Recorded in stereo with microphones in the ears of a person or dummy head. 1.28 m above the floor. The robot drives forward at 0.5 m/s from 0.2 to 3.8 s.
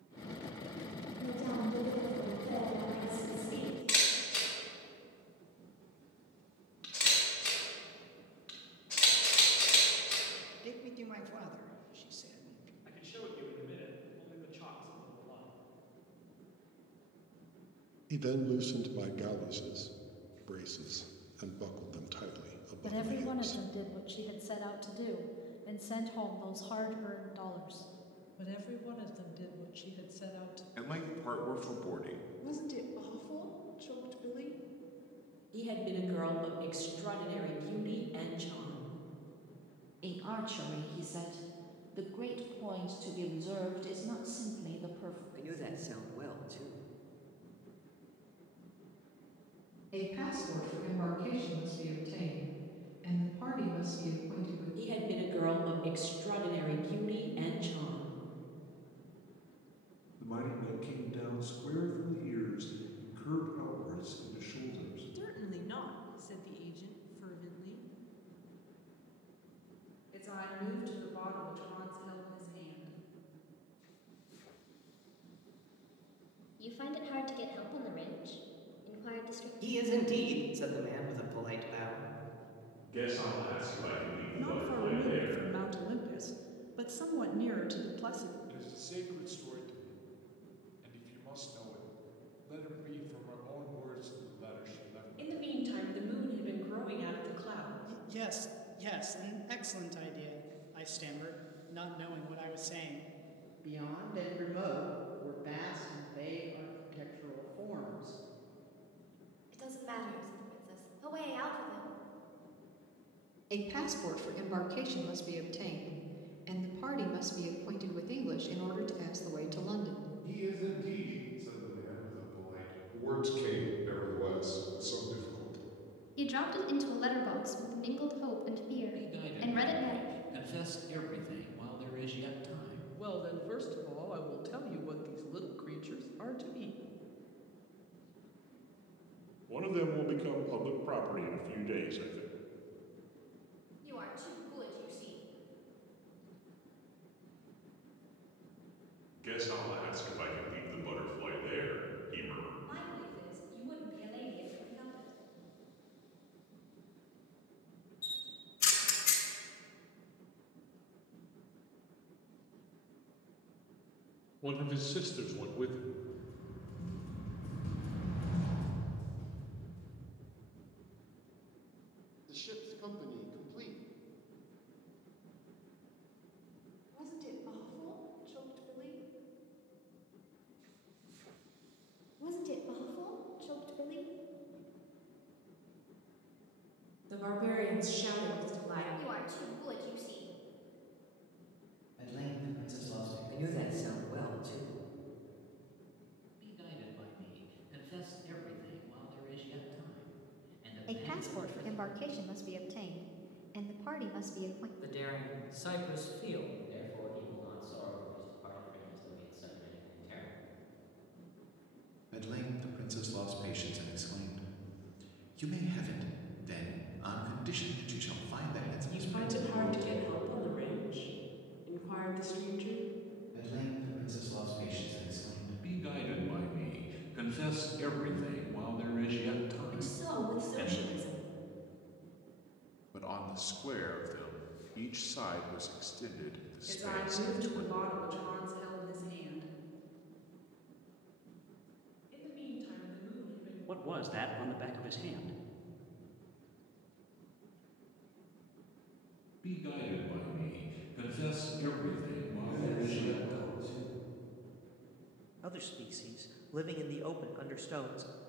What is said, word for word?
Take me to my father, she said. I can show it you in a minute, only the chalk's a little blunt. He then loosened my galooses, braces, and buckled them tightly above But every one of them did what she had set out to do, and sent home those hard-earned dollars. But every one of them did what she had set out to do. And like part were for boarding. Wasn't it awful? Choked Billy. He had been a girl of extraordinary beauty and charm. In archery, he said, the great point to be observed is not simply the perfect. I knew that sound well, too. A passport for embarkation must be obtained, and the party must be acquainted with. He had been a girl of extraordinary beauty and charm. The mighty neck came down square from the ears and curved outwards to the shoulders. Certainly not, said the agent fervently. Its eye moved to the bottle which Hans held in his hand. You find it hard to get help on the ranch? Inquired the stranger. He is indeed, said the man with a polite bow. Guess I'll ask if I can leave the Not far removed from Mount Olympus, but somewhat nearer to the Placid. It is a sacred story to me, and if you must know it, let it be from her own words in the letter she left me. In the meantime, the moon had been growing out of the cloud. Yes, yes, an excellent idea, I stammered, not knowing what I was saying. Beyond and remote were vast and vague architectural forms. It doesn't matter, said the princess. Away, out with him. A passport for embarkation must be obtained, and the party must be acquainted with English in order to ask the way to London. He is indeed, said the man with a polite. The words came, nevertheless, so difficult. He dropped it into a letterbox with mingled hope and fear, and read it there. Confess everything while there is yet time. Well, then, first of all, I will tell you what these little creatures are to eat. One of them will become public property in a few days, I think. You are too good, you see. Guess I'll ask if I can leave the butterfly there, he murmured. My belief is you wouldn't be a lady if you could help it. One of his sisters went with him. The ship's company complete. Wasn't it awful? Choked Billy. Wasn't it awful? Choked Billy. The barbarians shouted with delight. You are too good, you see. At length, the princess lost me. I knew that sound well, too. Be guided by me. Confess everything while there is yet time. And a passport for embarkation must be obtained, and the party must be acquainted. The daring Cypress Field. Therefore, he will not sorrow for his departed friends, though he had suffered anything terrible. At length, the princess lost patience and exclaimed, "You may have it, then, on condition that you shall find that handsome." You find it hard to get help on the range? Inquired the stranger. At length, the princess lost patience and exclaimed, "Be guided by me. Confess everything while there is yet time." And so with socialism. But on the square of them, each side was extended the space. His eye moved to the bottle which Hans held in his hand. In the meantime, the moon had been. What was that on the back of his hand? Be guided by me. Confess everything while there is yet time. Other species, living in the open under stones,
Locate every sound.
1.2 s a woman speaking: 60° left (ahead or behind), 2.0 m; by 3.8 s 35° left (ahead or behind), 3 m
3.9 s a camera shutter: 10° left (ahead or behind), 1.7 m
10.6 s a man speaking: 45° right (ahead or behind), 0.8 m
12.8 s a man speaking: 10° left (ahead or behind), 1.5 m
18.1 s a man speaking: 55° right (ahead or behind), 0.6 m
22.8 s a woman speaking: 30° left (ahead or behind), 0.6 m
28.4 s a woman speaking: 50° left (ahead or behind), 0.7 m
30.8 s a man speaking: 10° left (ahead or behind), 0.8 m
32.4 s a woman speaking: 45° left (ahead or behind), 0.7 m
35.5 s a woman speaking: 80° right, 1.8 m
40.0 s a woman speaking: 20° right (ahead or behind), 0.6 m
45.4 s a man speaking: 15° right (ahead or behind), 0.8 m
49.9 s a woman speaking: 10° right (ahead or behind), 1.5 m
54.8 s a woman speaking: 45° right (ahead or behind), 1.2 m
60.2 s a man speaking: 55° left (ahead or behind), 0.8 m
65.2 s a woman speaking: 70° left (ahead or behind), 0.7 m
70.1 s a woman speaking: 30° left (ahead or behind), 1.7 m
76.6 s a woman speaking: 40° left (ahead or behind), 0.7 m
79.6 s a man speaking: 70° right (ahead or behind), 1.6 m
82.8 s a man speaking: 35° right (ahead or behind), 1.4 m
84.4 s a woman speaking: 85° right, 0.7 m
88.5 s a man speaking: 30° right (ahead or behind), 1.9 m
95.2 s a woman speaking: 35° right (ahead or behind), 1.5 m
97.8 s a man speaking: 35° right (ahead or behind), 0.6 m
103.6 s a woman speaking: 45° right (ahead or behind), 0.7 m
109.5 s a woman speaking: 45° right (ahead or behind), 1.9 m
113.5 s a woman speaking: 25° right (ahead or behind), 1.1 m
120.2 s a man speaking: 50° right (ahead or behind), 1.3 m
122.9 s a man speaking: 60° right (ahead or behind), 2 m
126.2 s a woman speaking: 70° left (ahead or behind), 0.8 m
128.9 s a man speaking: 60° right (ahead or behind), 1.5 m
132.9 s a woman speaking: centre (ahead or behind), 0.9 m
139.5 s a man speaking: 35° right (ahead or behind), 1.0 m
143.8 s a woman speaking: 20° right (ahead or behind), 2 m
149.2 s a man speaking: 65° right (ahead or behind), 2 m
152.6 s a woman speaking: 65° right (ahead or behind), 3 m
158.0 s a camera shutter: 50° left (ahead or behind), 0.9 m
164.4 s a man speaking: centre (ahead or behind), 0.6 m
165.9 s a rattle: 50° left (ahead or behind), 3 m
172.3 s a man speaking: 30° right (ahead or behind), 1.0 m
176.9 s a woman speaking: centre (ahead or behind), 1.4 m
182.2 s a woman speaking: 45° left (ahead or behind), 0.9 m
187.1 s a woman speaking: 80° right, 1.4 m
189.0 s a woman speaking: 20° left (ahead or behind), 1.1 m
192.0 s a man speaking: 30° left (ahead or behind), 2.5 m
193.3 s a man speaking: 30° right (ahead or behind), 1.7 m
196.4 s a man speaking: 40° right (ahead or behind), 2.5 m
200.9 s a woman speaking: 15° right (ahead or behind), 0.6 m
204.8 s a man speaking: 75° left (ahead or behind), 0.9 m
206.6 s a man speaking: 35° left (ahead or behind), 1.4 m
212.1 s a man speaking: 70° right (ahead or behind), 1.1 m
218.9 s a woman speaking: 65° left (ahead or behind), 1.5 m
223.3 s a man speaking: 65° right (ahead or behind), 1.8 m
225.6 s a man speaking: 5° right (ahead or behind), 1.6 m
229.7 s a woman speaking: 65° right (ahead or behind), 3 m
232.9 s a man speaking: 20° left (ahead or behind), 0.6 m
236.7 s a woman speaking: 70° right (ahead or behind), 2 m
242.1 s a woman speaking: 15° left (ahead or behind), 3 m
243.7 s a man speaking: 15° right (ahead or behind), 0.7 m
249.4 s a man speaking: 40° left (ahead or behind), 1.4 m
252.3 s a man speaking: 30° right (ahead or behind), 2.5 m
255.4 s a man speaking: 10° right (ahead or behind), 0.5 m